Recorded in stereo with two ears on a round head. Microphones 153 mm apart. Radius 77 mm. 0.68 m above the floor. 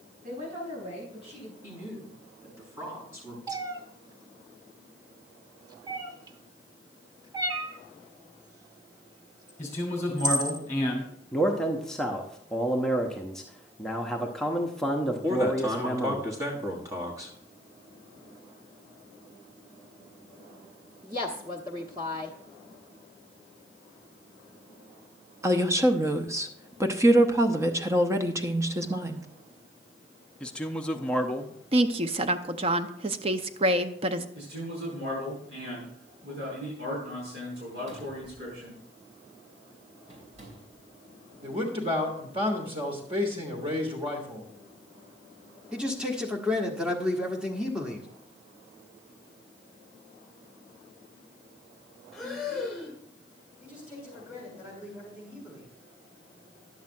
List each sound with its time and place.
0.2 s a woman speaking: 55° right (ahead or behind), 5.5 m; by 1.5 s 35° right (ahead or behind), 6 m
1.6 s a woman speaking: 15° right (ahead or behind), 6 m
3.5 s a cat meowing: 20° right (ahead or behind), 0.7 m
9.6 s a man speaking: 20° left (ahead or behind), 2.5 m
11.3 s a man speaking: 5° left (ahead or behind), 0.9 m
15.2 s a man speaking: 20° right (ahead or behind), 1.4 m
21.0 s a woman speaking: 20° right (ahead or behind), 1.0 m
25.4 s a woman speaking: 15° right (ahead or behind), 0.7 m
30.4 s a man speaking: 5° left (ahead or behind), 0.7 m
31.7 s a woman speaking: 30° right (ahead or behind), 0.6 m
34.4 s a man speaking: 65° right (ahead or behind), 6 m
37.9 s a cupboard door: 45° right (ahead or behind), 3.5 m
41.4 s a man speaking: 35° right (ahead or behind), 1.5 m
45.7 s a man speaking: 5° right (ahead or behind), 1.4 m
52.1 s breathing: centre (ahead or behind), 3 m
53.6 s a man speaking: 10° right (ahead or behind), 6.5 m